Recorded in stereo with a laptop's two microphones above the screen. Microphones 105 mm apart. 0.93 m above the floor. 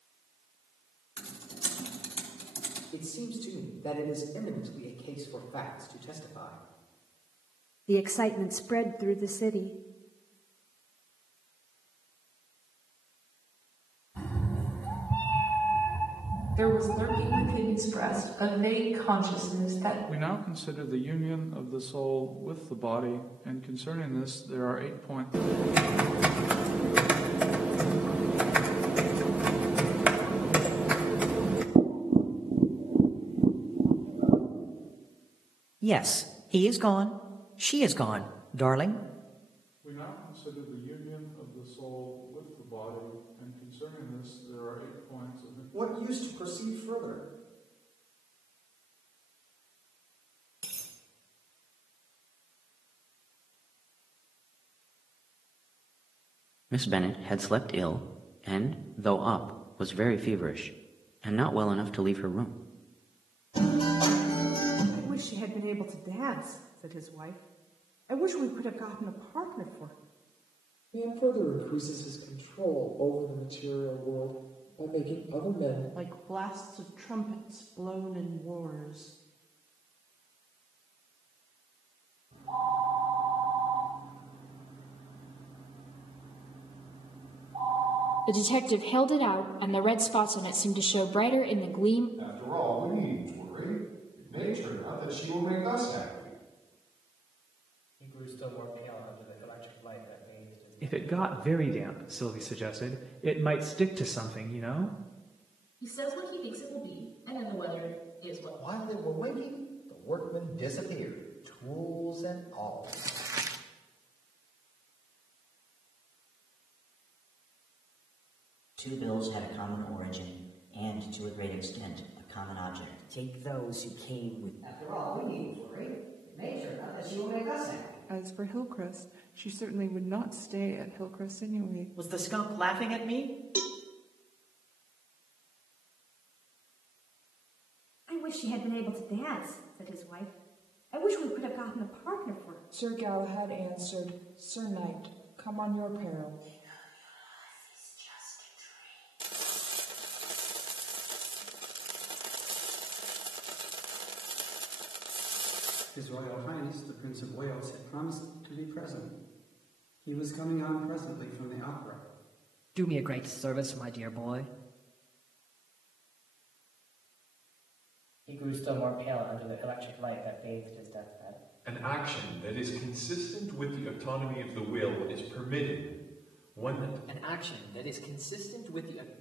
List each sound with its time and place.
1.2 s typing on a keyboard: 80° left, 1.7 m
2.9 s a man speaking: 65° left (ahead or behind), 4 m
7.9 s a woman speaking: 25° left (ahead or behind), 0.7 m
14.2 s a cat meowing: 20° left (ahead or behind), 1.0 m
16.6 s a woman speaking: 30° right (ahead or behind), 5 m
20.1 s a man speaking: 5° right (ahead or behind), 1.0 m
25.3 s typing on a keyboard: 15° right (ahead or behind), 1.0 m
31.8 s tapping: 75° right (ahead or behind), 0.5 m
35.8 s a man speaking: 5° left (ahead or behind), 0.6 m
39.8 s a man speaking: 50° left (ahead or behind), 2.5 m
45.7 s a woman speaking: 65° right (ahead or behind), 5 m
50.6 s a dropped coin: 35° left (ahead or behind), 3.5 m
56.7 s a man speaking: 5° left (ahead or behind), 0.6 m
63.5 s a guitar: 85° left, 3.5 m
64.9 s a woman speaking: 35° right (ahead or behind), 0.7 m
70.9 s a woman speaking: 70° left (ahead or behind), 4 m
76.0 s a woman speaking: 5° right (ahead or behind), 1.1 m
82.3 s a phone ringing: 70° right (ahead or behind), 7.5 m
88.3 s a woman speaking: 60° left (ahead or behind), 0.8 m
92.2 s a man speaking: 65° right (ahead or behind), 5 m
98.0 s a man speaking: 80° left, 3.5 m
100.8 s a man speaking: 5° right (ahead or behind), 0.7 m
105.8 s a woman speaking: 40° left (ahead or behind), 8 m
108.6 s a man speaking: 85° left, 3 m
112.8 s crumpling: 35° right (ahead or behind), 0.7 m
118.8 s a man speaking: 75° left (ahead or behind), 2.5 m
123.1 s a man speaking: 35° left (ahead or behind), 0.9 m
124.6 s a man speaking: 40° right (ahead or behind), 5.5 m
128.1 s a woman speaking: 20° right (ahead or behind), 0.5 m
132.0 s a man speaking: 5° right (ahead or behind), 2 m
133.6 s a cowbell: 20° right (ahead or behind), 0.7 m
138.1 s a woman speaking: 40° left (ahead or behind), 1.4 m
142.7 s a woman speaking: 65° right (ahead or behind), 1.5 m
146.4 s whispering: 45° right (ahead or behind), 4 m
149.2 s frying: 55° right (ahead or behind), 0.9 m
155.9 s a man speaking: 50° left (ahead or behind), 5 m
162.8 s a man speaking: 5° right (ahead or behind), 0.6 m
168.3 s a man speaking: 70° right (ahead or behind), 2.5 m
171.7 s a man speaking: 15° left (ahead or behind), 3.5 m
177.1 s a man speaking: 60° left (ahead or behind), 1.7 m